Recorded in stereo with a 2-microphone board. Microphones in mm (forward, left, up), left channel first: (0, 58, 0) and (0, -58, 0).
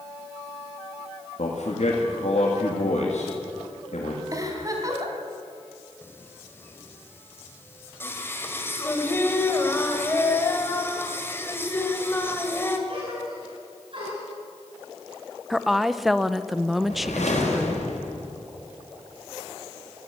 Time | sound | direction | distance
1.4 | a man speaking | 75° left (ahead or behind) | 2.5 m
4.3 | a giggle | 30° right (ahead or behind) | 3 m
6.0 | singing | 20° left (ahead or behind) | 2 m
12.9 | a gasp | 45° right (ahead or behind) | 9.5 m
15.5 | a woman speaking | centre (ahead or behind) | 0.7 m
16.8 | a whoosh | 80° left | 4.5 m